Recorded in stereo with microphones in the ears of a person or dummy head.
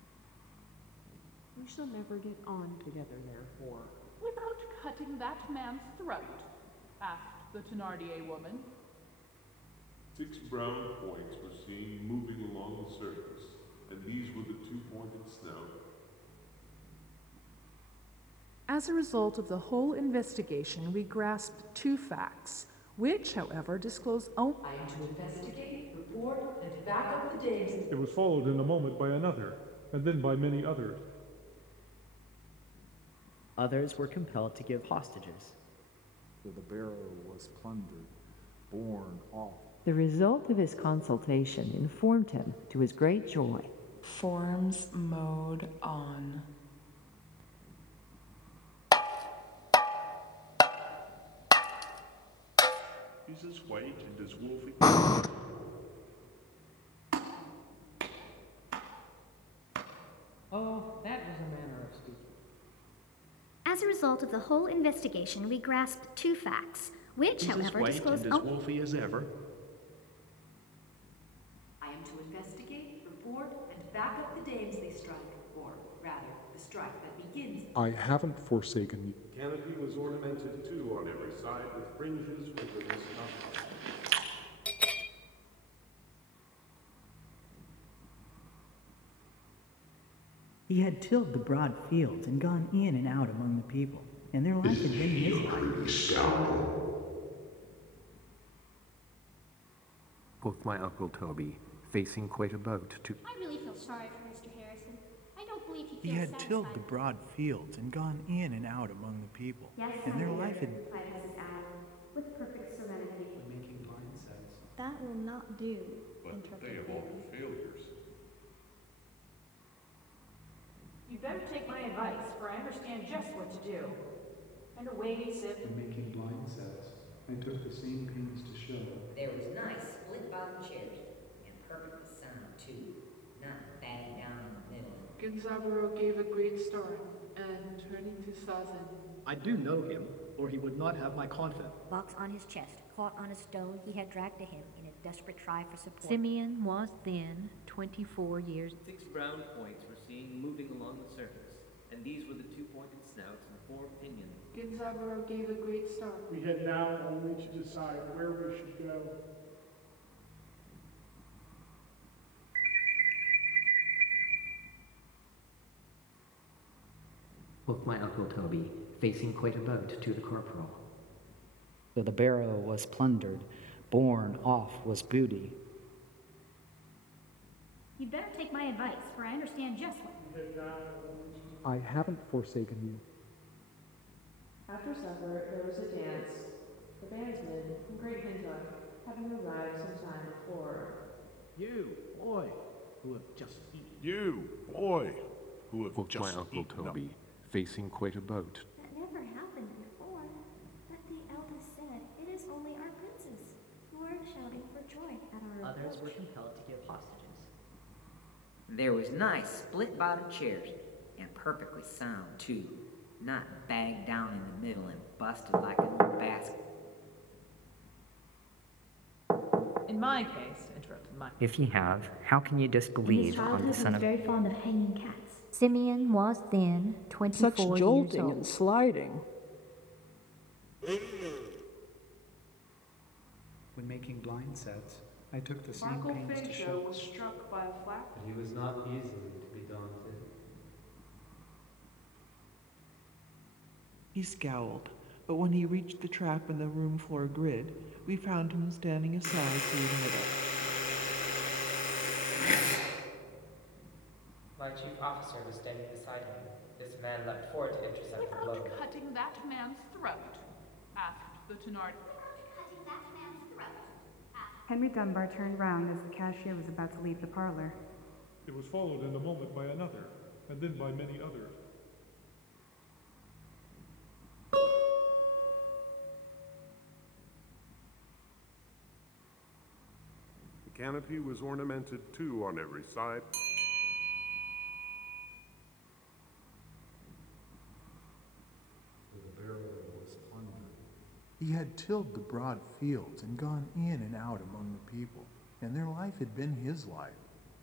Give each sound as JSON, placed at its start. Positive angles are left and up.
{"t": 1.6, "sound": "a woman speaking", "side_deg": 45, "distance_m": 1.6}
{"t": 4.2, "sound": "a woman speaking", "side_deg": -10, "distance_m": 1.4}
{"t": 10.2, "sound": "a man speaking", "side_deg": 20, "distance_m": 4.0}
{"t": 18.7, "sound": "a woman speaking", "side_deg": -15, "distance_m": 0.8}
{"t": 24.6, "sound": "a woman speaking", "side_deg": 30, "distance_m": 9.0}
{"t": 27.9, "sound": "a man speaking", "side_deg": -40, "distance_m": 0.9}
{"t": 33.6, "sound": "a man speaking", "side_deg": 40, "distance_m": 0.8}
{"t": 36.4, "sound": "a man speaking", "side_deg": -15, "distance_m": 1.5}
{"t": 39.9, "sound": "a woman speaking", "side_deg": 50, "distance_m": 0.6}
{"t": 44.0, "sound": "a woman speaking", "side_deg": 20, "distance_m": 1.7}
{"t": 48.9, "sound": "tapping", "side_deg": 15, "distance_m": 0.9}
{"t": 53.3, "sound": "a man speaking", "side_deg": -75, "distance_m": 3.5}
{"t": 54.8, "sound": "breathing", "side_deg": 20, "distance_m": 0.7}
{"t": 57.1, "sound": "a clap", "side_deg": -70, "distance_m": 3.0}
{"t": 60.5, "sound": "a man speaking", "side_deg": 35, "distance_m": 2.5}
{"t": 63.6, "sound": "a woman speaking", "side_deg": 70, "distance_m": 1.2}
{"t": 67.4, "sound": "a man speaking", "side_deg": -65, "distance_m": 2.0}
{"t": 71.8, "sound": "a woman speaking", "side_deg": 60, "distance_m": 5.5}
{"t": 77.8, "sound": "a man speaking", "side_deg": 30, "distance_m": 0.7}
{"t": 79.2, "sound": "a man speaking", "side_deg": -30, "distance_m": 5.0}
{"t": 82.6, "sound": "chewing", "side_deg": -70, "distance_m": 2.5}
{"t": 84.7, "sound": "a bell", "side_deg": 5, "distance_m": 0.7}
{"t": 90.7, "sound": "a man speaking", "side_deg": 55, "distance_m": 1.0}
{"t": 94.6, "sound": "a man speaking", "side_deg": 70, "distance_m": 6.0}
{"t": 100.4, "sound": "a man speaking", "side_deg": -10, "distance_m": 0.6}
{"t": 103.2, "sound": "a woman speaking", "side_deg": 0, "distance_m": 3.5}
{"t": 106.0, "sound": "a man speaking", "side_deg": -50, "distance_m": 0.8}
{"t": 109.8, "sound": "a woman speaking", "side_deg": 65, "distance_m": 5.0}
{"t": 113.4, "sound": "a man speaking", "side_deg": 90, "distance_m": 6.5}
{"t": 114.8, "sound": "a woman speaking", "side_deg": -20, "distance_m": 2.5}
{"t": 116.2, "sound": "a man speaking", "side_deg": 45, "distance_m": 4.5}
{"t": 121.1, "sound": "a woman speaking", "side_deg": 10, "distance_m": 6.0}
{"t": 125.6, "sound": "a man speaking", "side_deg": 55, "distance_m": 4.0}
{"t": 129.1, "sound": "a man speaking", "side_deg": 40, "distance_m": 8.5}
{"t": 135.2, "sound": "a woman speaking", "side_deg": -65, "distance_m": 5.5}
{"t": 139.3, "sound": "a man speaking", "side_deg": -75, "distance_m": 2.5}
{"t": 141.9, "sound": "a woman speaking", "side_deg": -50, "distance_m": 1.6}
{"t": 146.0, "sound": "a woman speaking", "side_deg": -55, "distance_m": 0.8}
{"t": 148.8, "sound": "a man speaking", "side_deg": 45, "distance_m": 3.0}
{"t": 154.5, "sound": "a woman speaking", "side_deg": 10, "distance_m": 4.0}
{"t": 156.3, "sound": "a man speaking", "side_deg": -55, "distance_m": 4.0}
{"t": 162.6, "sound": "an alarm", "side_deg": -35, "distance_m": 1.8}
{"t": 167.7, "sound": "a man speaking", "side_deg": 75, "distance_m": 1.8}
{"t": 172.0, "sound": "a man speaking", "side_deg": -35, "distance_m": 0.9}
{"t": 178.0, "sound": "a woman speaking", "side_deg": 45, "distance_m": 3.0}
{"t": 180.2, "sound": "a man speaking", "side_deg": 25, "distance_m": 6.5}
{"t": 181.6, "sound": "a man speaking", "side_deg": 30, "distance_m": 0.6}
{"t": 184.7, "sound": "a woman speaking", "side_deg": 25, "distance_m": 4.0}
{"t": 191.6, "sound": "a man speaking", "side_deg": 65, "distance_m": 1.7}
{"t": 194.0, "sound": "a man speaking", "side_deg": 10, "distance_m": 1.1}
{"t": 195.9, "sound": "a man speaking", "side_deg": 5, "distance_m": 0.5}
{"t": 198.8, "sound": "a woman speaking", "side_deg": 45, "distance_m": 2.5}
{"t": 205.6, "sound": "a man speaking", "side_deg": -80, "distance_m": 2.0}
{"t": 208.7, "sound": "a man speaking", "side_deg": 75, "distance_m": 2.5}
{"t": 215.5, "sound": "knocking", "side_deg": -15, "distance_m": 1.6}
{"t": 219.9, "sound": "a woman speaking", "side_deg": 0, "distance_m": 2.0}
{"t": 221.4, "sound": "a man speaking", "side_deg": -75, "distance_m": 0.9}
{"t": 223.1, "sound": "a woman speaking", "side_deg": 45, "distance_m": 1.5}
{"t": 225.5, "sound": "a woman speaking", "side_deg": -15, "distance_m": 0.7}
{"t": 227.3, "sound": "a woman speaking", "side_deg": 25, "distance_m": 0.6}
{"t": 230.8, "sound": "a blender", "side_deg": 0, "distance_m": 1.1}
{"t": 233.8, "sound": "a man speaking", "side_deg": 45, "distance_m": 1.9}
{"t": 235.7, "sound": "a woman speaking", "side_deg": 70, "distance_m": 4.0}
{"t": 238.1, "sound": "a man speaking", "side_deg": 45, "distance_m": 6.5}
{"t": 244.2, "sound": "a woman speaking", "side_deg": -30, "distance_m": 1.3}
{"t": 249.2, "sound": "a buzzer", "side_deg": 40, "distance_m": 4.5}
{"t": 254.6, "sound": "a man speaking", "side_deg": 15, "distance_m": 7.5}
{"t": 258.2, "sound": "a woman speaking", "side_deg": 75, "distance_m": 3.0}
{"t": 262.1, "sound": "a woman speaking", "side_deg": 80, "distance_m": 9.5}
{"t": 264.7, "sound": "a woman speaking", "side_deg": 80, "distance_m": 1.4}
{"t": 268.5, "sound": "a man speaking", "side_deg": 65, "distance_m": 1.7}
{"t": 274.5, "sound": "a guitar", "side_deg": -55, "distance_m": 7.0}
{"t": 280.7, "sound": "a man speaking", "side_deg": 15, "distance_m": 0.8}
{"t": 283.3, "sound": "a bell", "side_deg": -70, "distance_m": 2.5}
{"t": 289.1, "sound": "a man speaking", "side_deg": -85, "distance_m": 6.0}
{"t": 291.4, "sound": "a man speaking", "side_deg": 20, "distance_m": 0.9}